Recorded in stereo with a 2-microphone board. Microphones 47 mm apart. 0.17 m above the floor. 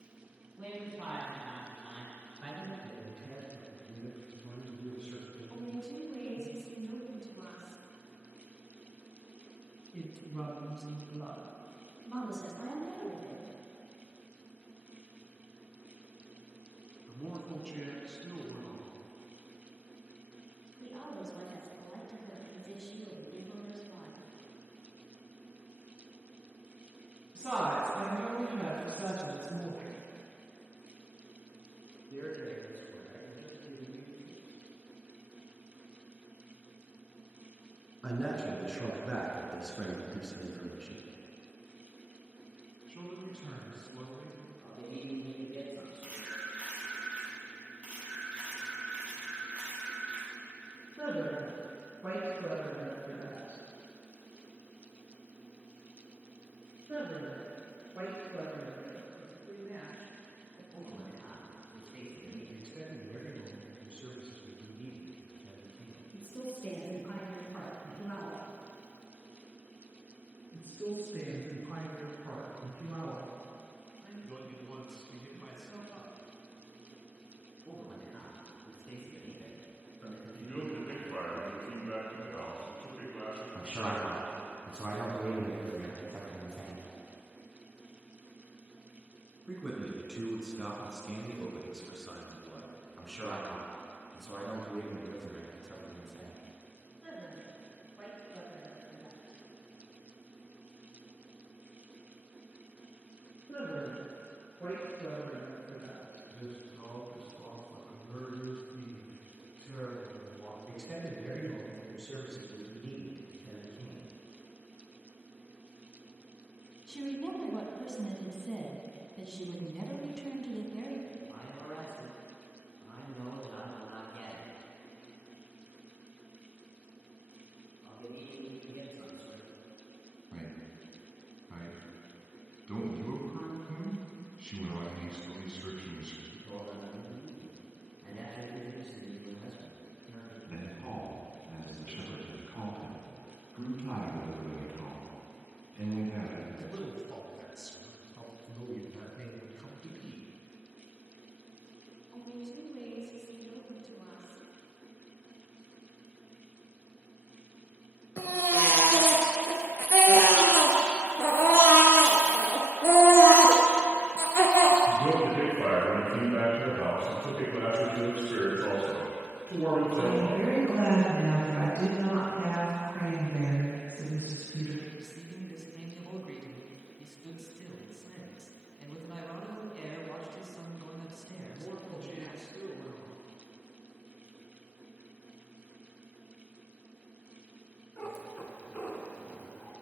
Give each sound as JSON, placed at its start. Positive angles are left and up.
{"t": 0.6, "sound": "a man speaking", "side_deg": -45, "distance_m": 1.9}
{"t": 2.8, "sound": "a man speaking", "side_deg": -20, "distance_m": 1.7}
{"t": 5.5, "sound": "a woman speaking", "side_deg": 5, "distance_m": 1.9}
{"t": 9.9, "sound": "a woman speaking", "side_deg": -5, "distance_m": 1.0}
{"t": 12.1, "sound": "a woman speaking", "side_deg": -5, "distance_m": 1.6}
{"t": 17.1, "sound": "a man speaking", "side_deg": -15, "distance_m": 1.0}
{"t": 20.8, "sound": "a woman speaking", "side_deg": 15, "distance_m": 1.1}
{"t": 27.4, "sound": "a woman speaking", "side_deg": -25, "distance_m": 1.1}
{"t": 32.1, "sound": "a man speaking", "side_deg": 35, "distance_m": 1.5}
{"t": 38.0, "sound": "a man speaking", "side_deg": -5, "distance_m": 1.5}
{"t": 42.9, "sound": "a man speaking", "side_deg": -20, "distance_m": 1.2}
{"t": 44.6, "sound": "a man speaking", "side_deg": 30, "distance_m": 1.6}
{"t": 46.0, "sound": "a camera shutter", "side_deg": -30, "distance_m": 1.8}
{"t": 51.0, "sound": "a woman speaking", "side_deg": -35, "distance_m": 1.9}
{"t": 56.9, "sound": "a woman speaking", "side_deg": -40, "distance_m": 2.5}
{"t": 58.8, "sound": "a woman speaking", "side_deg": -50, "distance_m": 2.0}
{"t": 60.7, "sound": "a man speaking", "side_deg": -20, "distance_m": 1.8}
{"t": 62.5, "sound": "a man speaking", "side_deg": -25, "distance_m": 1.2}
{"t": 66.1, "sound": "a woman speaking", "side_deg": 35, "distance_m": 1.4}
{"t": 70.5, "sound": "a woman speaking", "side_deg": -45, "distance_m": 1.8}
{"t": 74.0, "sound": "a man speaking", "side_deg": -10, "distance_m": 1.2}
{"t": 77.7, "sound": "a man speaking", "side_deg": 35, "distance_m": 2.0}
{"t": 80.3, "sound": "a man speaking", "side_deg": 30, "distance_m": 2.0}
{"t": 83.5, "sound": "a man speaking", "side_deg": -25, "distance_m": 1.2}
{"t": 89.5, "sound": "a man speaking", "side_deg": -15, "distance_m": 1.3}
{"t": 93.0, "sound": "a man speaking", "side_deg": 5, "distance_m": 1.8}
{"t": 97.0, "sound": "a woman speaking", "side_deg": -20, "distance_m": 1.6}
{"t": 103.5, "sound": "a woman speaking", "side_deg": 60, "distance_m": 2.5}
{"t": 106.3, "sound": "a man speaking", "side_deg": 25, "distance_m": 1.6}
{"t": 110.7, "sound": "a man speaking", "side_deg": 15, "distance_m": 1.5}
{"t": 116.9, "sound": "a woman speaking", "side_deg": 10, "distance_m": 1.1}
{"t": 121.2, "sound": "a man speaking", "side_deg": 35, "distance_m": 1.7}
{"t": 127.8, "sound": "a man speaking", "side_deg": -45, "distance_m": 2.0}
{"t": 130.3, "sound": "a man speaking", "side_deg": -20, "distance_m": 1.0}
{"t": 136.3, "sound": "a man speaking", "side_deg": -15, "distance_m": 1.7}
{"t": 140.4, "sound": "a man speaking", "side_deg": -35, "distance_m": 1.9}
{"t": 146.6, "sound": "a man speaking", "side_deg": 5, "distance_m": 1.0}
{"t": 152.1, "sound": "a woman speaking", "side_deg": 0, "distance_m": 1.5}
{"t": 158.2, "sound": "a baby crying", "side_deg": 50, "distance_m": 0.8}
{"t": 164.9, "sound": "a man speaking", "side_deg": -35, "distance_m": 2.0}
{"t": 170.0, "sound": "a woman speaking", "side_deg": -50, "distance_m": 2.5}
{"t": 174.9, "sound": "a man speaking", "side_deg": 0, "distance_m": 1.0}
{"t": 181.5, "sound": "a man speaking", "side_deg": -15, "distance_m": 1.6}
{"t": 188.0, "sound": "a cat meowing", "side_deg": 45, "distance_m": 0.8}